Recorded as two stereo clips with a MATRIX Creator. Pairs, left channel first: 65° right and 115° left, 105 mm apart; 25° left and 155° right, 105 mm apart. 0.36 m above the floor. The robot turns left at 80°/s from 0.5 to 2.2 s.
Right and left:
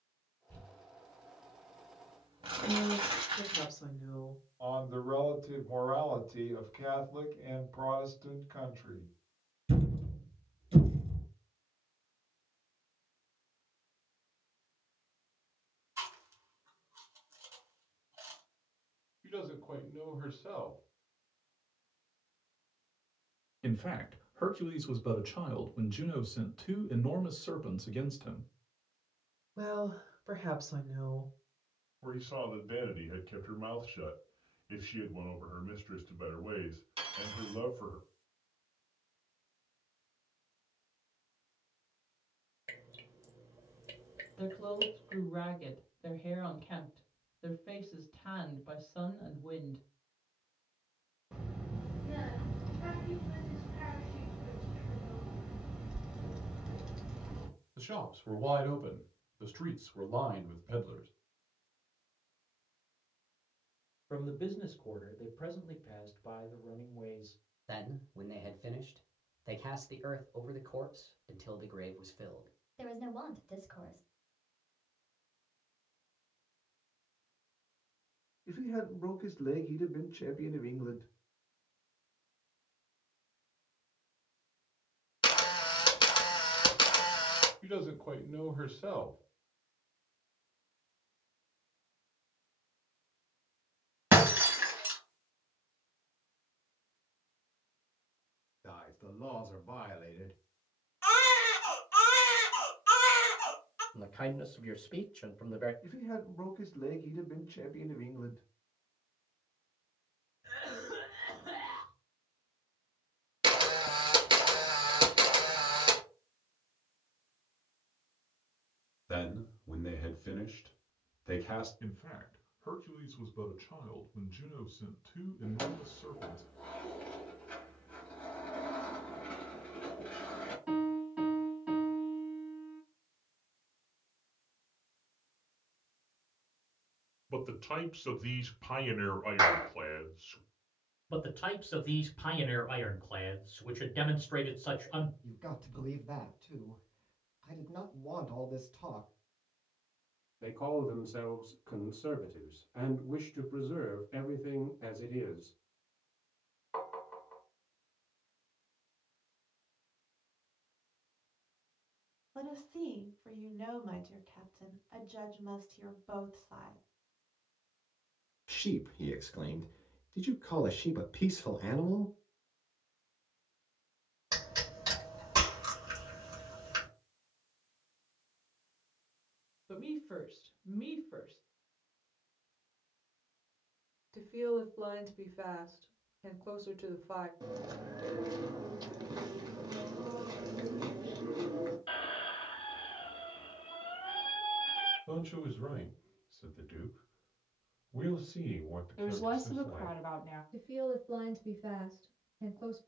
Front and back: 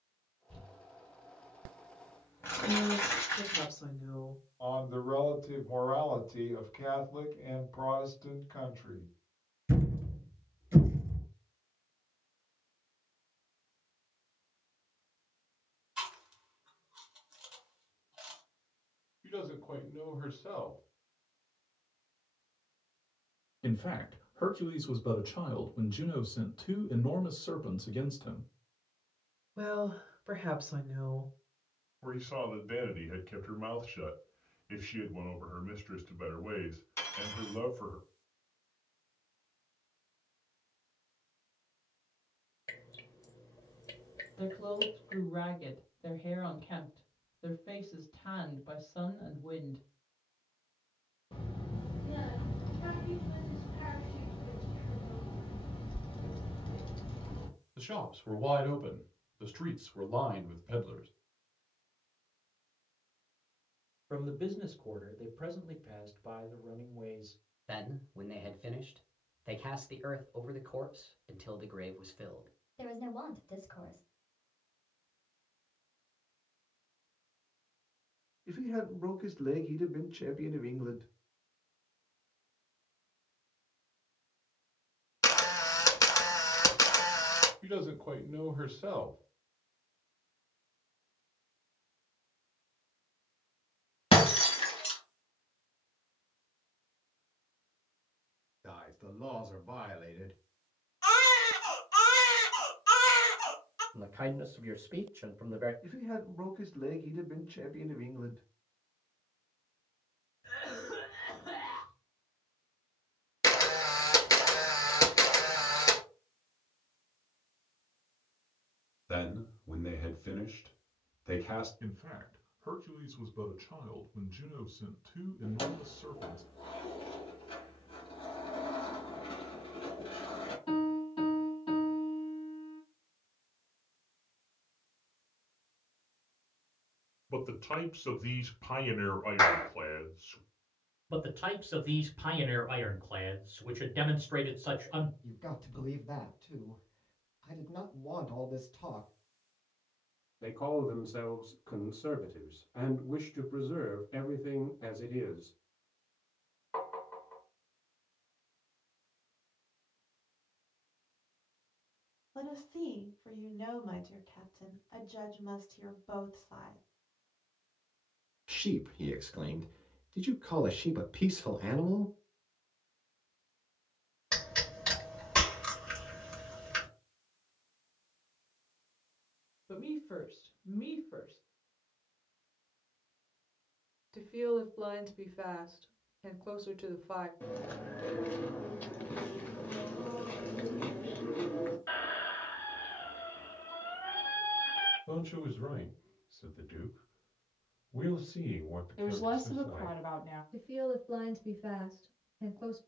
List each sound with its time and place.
0.5 s crumpling: 140° right, 1.3 m; by 3.6 s 85° left, 1.3 m
2.6 s a woman speaking: 25° right, 1.9 m
4.6 s a man speaking: 65° left, 1.9 m
9.7 s a thud: 135° left, 0.9 m
16.0 s chewing: 130° left, 1.5 m
19.2 s a man speaking: 50° left, 1.1 m
23.6 s a man speaking: 20° left, 1.6 m
29.6 s a woman speaking: 135° left, 1.0 m
32.0 s a man speaking: 105° left, 1.9 m
37.0 s cutlery clinking: 85° left, 1.6 m
42.7 s dripping: 65° left, 0.8 m
44.4 s a woman speaking: 15° left, 1.9 m
51.3 s a child speaking: 30° left, 0.9 m
57.8 s a man speaking: 130° left, 1.3 m
64.1 s a man speaking: 65° right, 1.3 m
67.7 s a man speaking: 130° left, 1.0 m
72.8 s a woman speaking: 30° left, 2 m
78.5 s a man speaking: 70° right, 1.0 m
85.2 s a camera shutter: 35° right, 0.5 m
87.6 s a man speaking: 175° left, 0.8 m
94.1 s breaking glass: 45° left, 2 m
98.6 s a man speaking: 90° right, 1.0 m
101.0 s a baby crying: 10° right, 1.1 m
103.9 s a man speaking: 135° right, 0.8 m
105.8 s a man speaking: 35° right, 0.9 m
110.4 s a cough: 65° left, 2 m
113.4 s a camera shutter: 75° left, 1.0 m
119.1 s a man speaking: 25° right, 2 m
121.8 s a man speaking: 115° right, 1.6 m
125.4 s keys jangling: 10° left, 1.1 m
130.7 s a piano: 35° left, 2 m
137.3 s a man speaking: 20° left, 0.8 m
139.4 s a clap: 65° left, 1.7 m
141.1 s a man speaking: 120° right, 1.3 m
145.2 s a man speaking: 40° left, 1.6 m
150.4 s a man speaking: 50° left, 1.7 m
156.7 s tapping: 5° right, 0.9 m
162.3 s a woman speaking: 35° left, 2.0 m
168.5 s a man speaking: 90° right, 0.8 m
174.3 s a pop: 100° left, 1.7 m
179.7 s a woman speaking: 15° left, 0.8 m
184.1 s a woman speaking: 135° left, 0.8 m
187.4 s chewing: 85° left, 0.7 m
191.9 s a squeak: 40° right, 0.8 m
195.1 s a man speaking: 35° left, 1.4 m
199.0 s a woman speaking: 10° right, 1.7 m
200.5 s a woman speaking: 130° left, 1.2 m